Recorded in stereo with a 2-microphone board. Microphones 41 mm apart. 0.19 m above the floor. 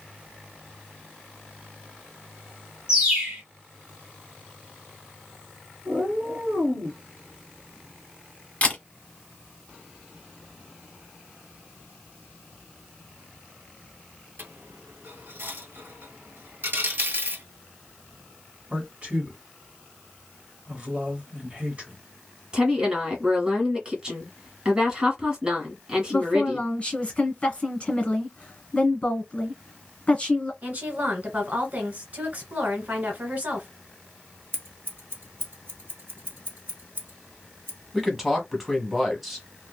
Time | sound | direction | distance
2.9 | a bird | 20° right (ahead or behind) | 1.4 m
5.8 | a cat meowing | 55° right (ahead or behind) | 1.5 m
8.6 | a camera shutter | 35° left (ahead or behind) | 1.1 m
14.4 | a dropped coin | 50° right (ahead or behind) | 0.7 m
18.7 | a man speaking | 30° right (ahead or behind) | 1.8 m
22.5 | a woman speaking | 20° right (ahead or behind) | 1.4 m
26.1 | a woman speaking | 30° left (ahead or behind) | 1.4 m
30.6 | a woman speaking | 45° right (ahead or behind) | 1.4 m
34.5 | scissors | 60° right (ahead or behind) | 1.3 m
37.9 | a man speaking | centre (ahead or behind) | 1.0 m